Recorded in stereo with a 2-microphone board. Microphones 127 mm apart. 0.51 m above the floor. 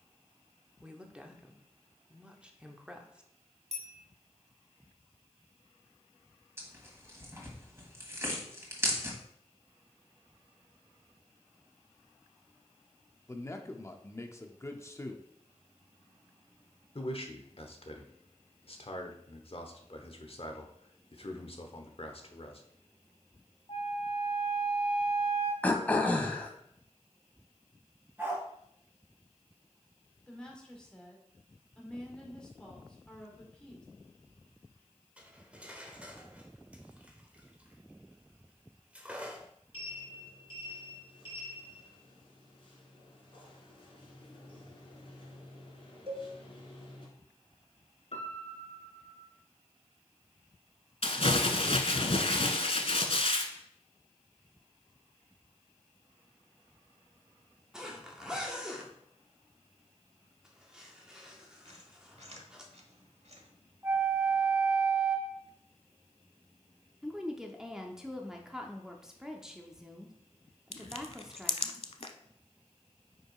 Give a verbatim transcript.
We looked at him, much impressed. The neck of mutton makes a good soup. Who is she? Asked Teddy. As tired and exhausted by his recital, he threw himself on the grass to rest. The master said, "A man and his faults are of a piece." Give Anne two of my cotton warp spreads, she resumed. A tobacco striker.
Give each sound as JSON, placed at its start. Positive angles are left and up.
{"t": 0.8, "sound": "a woman speaking", "side_deg": -10, "distance_m": 0.9}
{"t": 3.7, "sound": "a bell", "side_deg": -70, "distance_m": 1.8}
{"t": 6.6, "sound": "tearing paper", "side_deg": -20, "distance_m": 1.7}
{"t": 13.3, "sound": "a man speaking", "side_deg": 25, "distance_m": 0.7}
{"t": 16.9, "sound": "a man speaking", "side_deg": 50, "distance_m": 1.1}
{"t": 23.7, "sound": "a flute", "side_deg": 55, "distance_m": 1.5}
{"t": 25.6, "sound": "throat clearing", "side_deg": 10, "distance_m": 1.0}
{"t": 28.2, "sound": "a dog barking", "side_deg": -20, "distance_m": 2.0}
{"t": 30.3, "sound": "a woman speaking", "side_deg": 5, "distance_m": 1.7}
{"t": 35.2, "sound": "cutlery clinking", "side_deg": -10, "distance_m": 1.0}
{"t": 39.7, "sound": "a sliding door", "side_deg": 45, "distance_m": 2.5}
{"t": 46.1, "sound": "a cowbell", "side_deg": -50, "distance_m": 1.6}
{"t": 48.1, "sound": "a piano", "side_deg": 60, "distance_m": 0.9}
{"t": 51.0, "sound": "crumpling", "side_deg": 55, "distance_m": 0.8}
{"t": 57.7, "sound": "a zipper", "side_deg": -5, "distance_m": 1.3}
{"t": 61.6, "sound": "a squeak", "side_deg": -65, "distance_m": 0.9}
{"t": 63.8, "sound": "a flute", "side_deg": -15, "distance_m": 2.0}
{"t": 67.0, "sound": "a woman speaking", "side_deg": -5, "distance_m": 0.7}
{"t": 70.7, "sound": "crushing", "side_deg": 60, "distance_m": 0.6}